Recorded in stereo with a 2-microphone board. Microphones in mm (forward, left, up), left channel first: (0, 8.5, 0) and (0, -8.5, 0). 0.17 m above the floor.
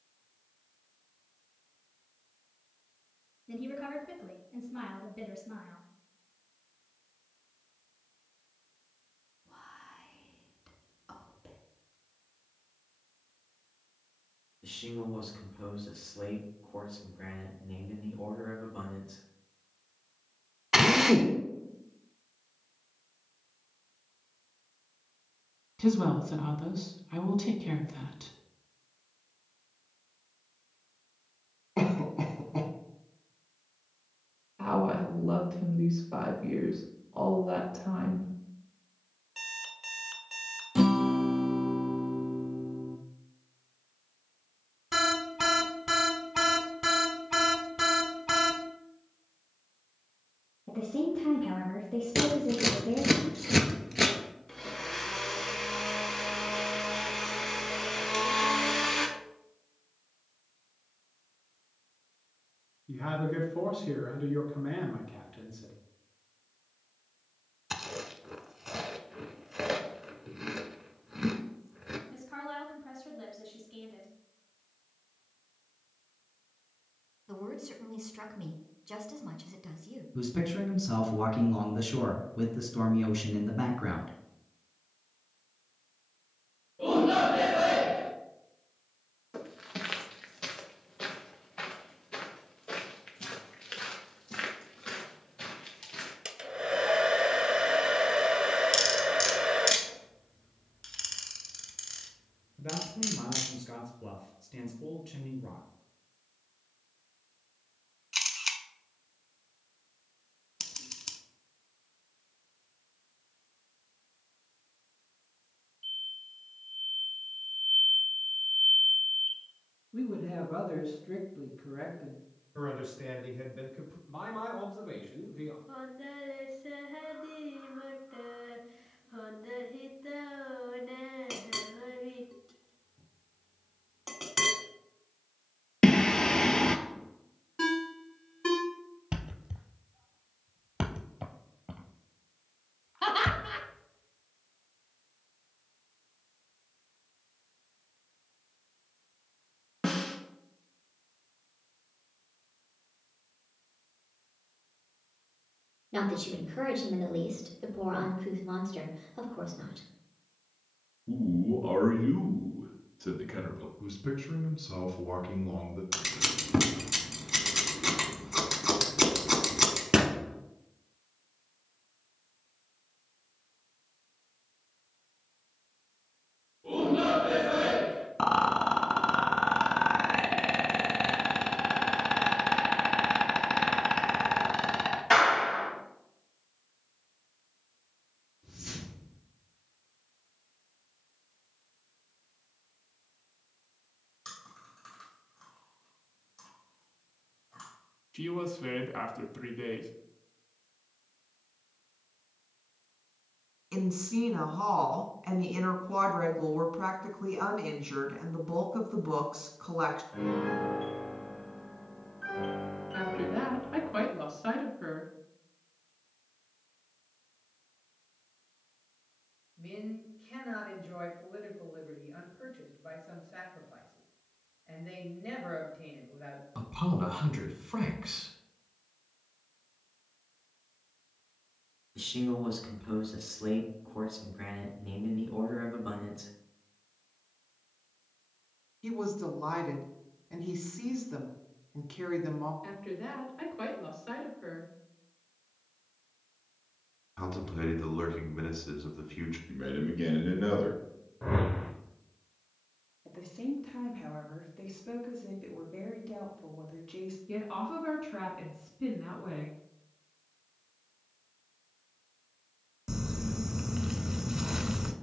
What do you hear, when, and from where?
3.5 s a woman speaking: 25° left (ahead or behind), 2.5 m
9.4 s whispering: 50° left (ahead or behind), 2 m
14.6 s a man speaking: 70° left (ahead or behind), 3.5 m
20.7 s a drill: 25° right (ahead or behind), 0.9 m
25.8 s a woman speaking: 30° left (ahead or behind), 1.4 m
31.8 s a cough: 30° left (ahead or behind), 1.2 m
34.6 s a woman speaking: 20° right (ahead or behind), 3 m
39.4 s an alarm clock: 5° right (ahead or behind), 1.0 m
40.8 s a guitar: 20° right (ahead or behind), 0.9 m
44.9 s an alarm: 20° right (ahead or behind), 0.9 m
50.7 s a woman speaking: 60° left (ahead or behind), 2.0 m
52.1 s scissors: 10° left (ahead or behind), 1.1 m
54.5 s a blender: 30° left (ahead or behind), 1.2 m
58.1 s a violin: 15° left (ahead or behind), 0.5 m
62.9 s a man speaking: 25° left (ahead or behind), 1.3 m
67.7 s chewing: 15° right (ahead or behind), 0.7 m
72.1 s a woman speaking: centre (ahead or behind), 1.7 m
77.3 s a woman speaking: 25° right (ahead or behind), 1.1 m
80.2 s a man speaking: centre (ahead or behind), 1.9 m
86.8 s a shout: centre (ahead or behind), 2.0 m
89.3 s footsteps: 15° left (ahead or behind), 1.6 m; by 96.2 s 65° left (ahead or behind), 3 m
96.2 s a hair dryer: 65° right (ahead or behind), 0.7 m
98.7 s cutlery clinking: 50° left (ahead or behind), 1.2 m
102.6 s a man speaking: 20° left (ahead or behind), 3 m
108.1 s a camera shutter: 10° right (ahead or behind), 0.7 m
110.6 s scissors: 40° left (ahead or behind), 0.6 m
115.8 s an explosion: 35° left (ahead or behind), 1.6 m
119.9 s a man speaking: 45° left (ahead or behind), 2 m
122.5 s a man speaking: 25° right (ahead or behind), 3 m
124.1 s a man speaking: 15° left (ahead or behind), 1.2 m
125.7 s singing: 10° left (ahead or behind), 1.6 m
131.3 s a clink: 10° right (ahead or behind), 0.8 m
135.8 s singing: 55° left (ahead or behind), 0.5 m
137.6 s a ringtone: 50° left (ahead or behind), 1.5 m
139.1 s a thud: 70° right (ahead or behind), 0.9 m
143.0 s laughter: 15° left (ahead or behind), 1.0 m
149.8 s a snare drum: 30° left (ahead or behind), 1.5 m
155.9 s a woman speaking: 15° right (ahead or behind), 3.5 m
161.1 s a man speaking: 5° left (ahead or behind), 1.8 m
163.8 s a man speaking: 30° left (ahead or behind), 1.2 m
165.9 s scissors: 15° right (ahead or behind), 1.1 m
169.9 s a door slam: 45° right (ahead or behind), 2.5 m
176.6 s a shout: 40° right (ahead or behind), 4 m
178.2 s a rattle: 45° left (ahead or behind), 0.8 m
185.1 s a clap: 20° left (ahead or behind), 3.5 m
188.4 s a whoosh: centre (ahead or behind), 3 m
194.2 s chewing: 45° left (ahead or behind), 3.5 m
198.1 s a woman speaking: 20° left (ahead or behind), 1.1 m
203.7 s a woman speaking: 35° right (ahead or behind), 1.8 m
210.1 s a piano: 45° left (ahead or behind), 3 m
212.9 s a woman speaking: 10° right (ahead or behind), 2 m
219.6 s a man speaking: 55° left (ahead or behind), 3.5 m
226.6 s a man speaking: 25° right (ahead or behind), 1.4 m
231.9 s a man speaking: centre (ahead or behind), 2 m
238.8 s a woman speaking: 25° left (ahead or behind), 1.4 m
242.6 s a woman speaking: 45° left (ahead or behind), 3 m
247.2 s a man speaking: 25° left (ahead or behind), 1.5 m
249.5 s a man speaking: 20° left (ahead or behind), 2.0 m
251.2 s a whoosh: 20° left (ahead or behind), 1.1 m
253.1 s a woman speaking: 60° left (ahead or behind), 3 m
257.3 s a woman speaking: 5° left (ahead or behind), 1.7 m
262.9 s crumpling: 35° right (ahead or behind), 0.7 m